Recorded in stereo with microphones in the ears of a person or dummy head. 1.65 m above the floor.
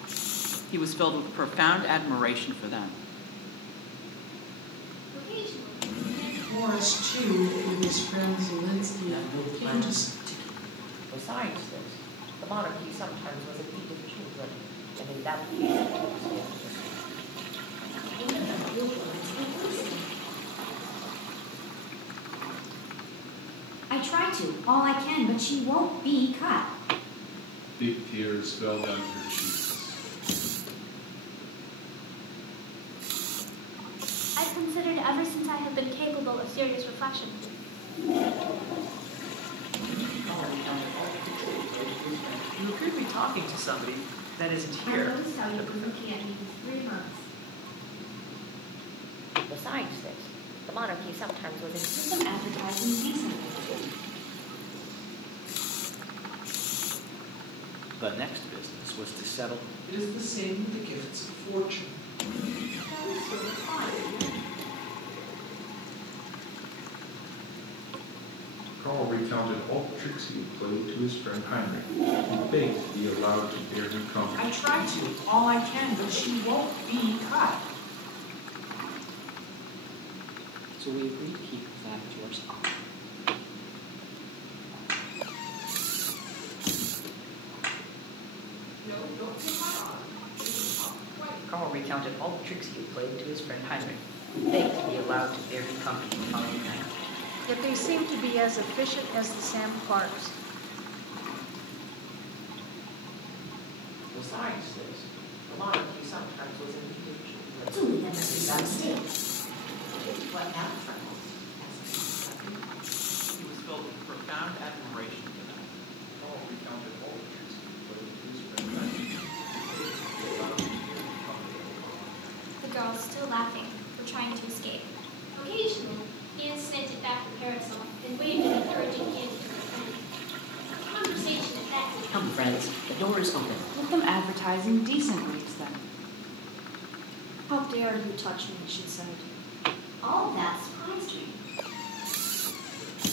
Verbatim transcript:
He was filled with profound admiration for them. Morris, too, with his friend Zelensky, came to... Besides this, the monarchy sometimes was a feat of children, and in that case, I try to, all I can, but she won't be cut. Deep tears fell down her cheeks. I've considered ever since I have been capable of serious reflection. You appear to be talking to somebody that isn't here. I noticed how you've been looking at me for three months. Besides this, the monarchy sometimes was in some advertising decent. The next business was to settle. It is the same with the gifts of fortune. That is sort of odd. Carl recounted all the tricks he had played to his friend Heinrich, who begged to be allowed to bear her company. I try to, all I can, but she won't be cut. So we agreed to keep the fact to ourselves. No, don't take my arm. Carl recounted all the tricks he had played to his friend Heinrich, who begged to be allowed to bear her company the following night. Yet they seem to be as efficient as the Sam Clarks. Besides this, the monarchy sometimes was in need of children. That must be some mistake. What now, Charles? He was filled with profound admiration for them. Carl recounted all the tricks he played to his friend Heinrich. The girl, still laughing, were trying to escape. Occasionally, Ian slanted back the parasol and waved an encouraging hand to her friend. Conversation at that. Come, friends, the door is open. Let them advertising decently, then. How dare you touch me, she said. All that surprised me.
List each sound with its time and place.
0.7 s a woman speaking: 65° left (ahead or behind), 0.5 m
5.1 s a woman speaking: 15° left (ahead or behind), 4 m
6.5 s a woman speaking: 65° right (ahead or behind), 1.9 m
9.1 s a man speaking: 20° left (ahead or behind), 3 m
11.1 s a woman speaking: 15° right (ahead or behind), 1.2 m
18.1 s a woman speaking: 30° right (ahead or behind), 4.5 m
23.9 s a woman speaking: 45° left (ahead or behind), 0.9 m
27.8 s a man speaking: 55° left (ahead or behind), 3.5 m
34.4 s a woman speaking: 75° right (ahead or behind), 1.1 m
40.2 s a man speaking: 70° right (ahead or behind), 1.2 m
42.6 s a man speaking: 70° right (ahead or behind), 1.1 m
44.9 s a woman speaking: 50° left (ahead or behind), 1.1 m
49.5 s a woman speaking: 10° right (ahead or behind), 0.9 m
52.0 s a woman speaking: 45° right (ahead or behind), 1.6 m
58.0 s a man speaking: 10° right (ahead or behind), 0.8 m
59.9 s a woman speaking: 35° right (ahead or behind), 3 m
62.9 s a woman speaking: 20° left (ahead or behind), 1.7 m
68.8 s a man speaking: 75° left (ahead or behind), 2 m
74.4 s a woman speaking: 65° left (ahead or behind), 1.6 m
80.8 s a man speaking: 35° right (ahead or behind), 0.5 m
82.5 s a crack: 15° right (ahead or behind), 0.9 m
88.8 s a woman speaking: 30° left (ahead or behind), 3 m
91.5 s a man speaking: 5° right (ahead or behind), 1.4 m
97.5 s a woman speaking: 70° right (ahead or behind), 0.7 m
104.1 s a woman speaking: 5° left (ahead or behind), 4.5 m
107.7 s a woman speaking: 20° left (ahead or behind), 3 m
110.3 s a woman speaking: 15° left (ahead or behind), 2.5 m
113.4 s a woman speaking: 10° left (ahead or behind), 1.5 m
116.2 s a man speaking: 25° right (ahead or behind), 4.5 m
122.6 s a woman speaking: 90° right, 1.3 m
125.3 s a woman speaking: 40° right (ahead or behind), 3.5 m
132.1 s a man speaking: 35° left (ahead or behind), 0.9 m
133.8 s a woman speaking: 20° right (ahead or behind), 0.8 m
137.5 s a woman speaking: 30° right (ahead or behind), 1.0 m
140.0 s a woman speaking: 45° right (ahead or behind), 1.8 m